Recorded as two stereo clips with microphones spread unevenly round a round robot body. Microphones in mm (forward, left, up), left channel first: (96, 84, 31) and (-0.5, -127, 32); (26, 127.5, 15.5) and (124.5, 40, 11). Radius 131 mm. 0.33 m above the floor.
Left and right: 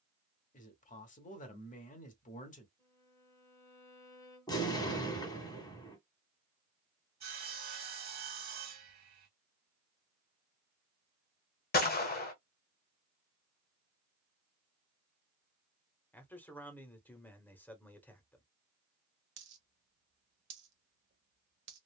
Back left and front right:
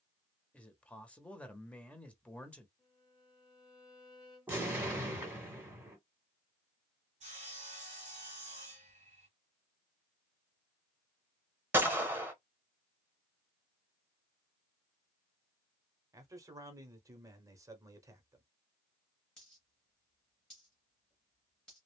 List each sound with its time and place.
0.5 s a man speaking: 65° left, 0.9 m
2.8 s a violin: 130° left, 1.7 m
4.5 s an explosion: 15° left, 1.7 m
7.2 s sawing: 75° right, 1.6 m
11.7 s a gunshot: 30° left, 1.0 m
16.1 s a man speaking: 10° right, 0.9 m
19.4 s a dropped coin: 135° right, 0.7 m